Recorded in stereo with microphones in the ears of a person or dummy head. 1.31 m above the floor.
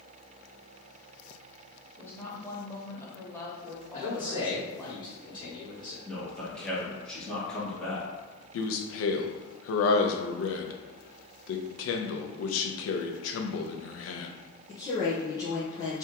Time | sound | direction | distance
2.0 | a woman speaking | 15° left (ahead or behind) | 0.9 m
3.9 | a man speaking | 25° left (ahead or behind) | 1.0 m
6.0 | a man speaking | centre (ahead or behind) | 1.8 m
8.5 | a man speaking | 80° left | 0.6 m
14.7 | a woman speaking | 15° left (ahead or behind) | 0.8 m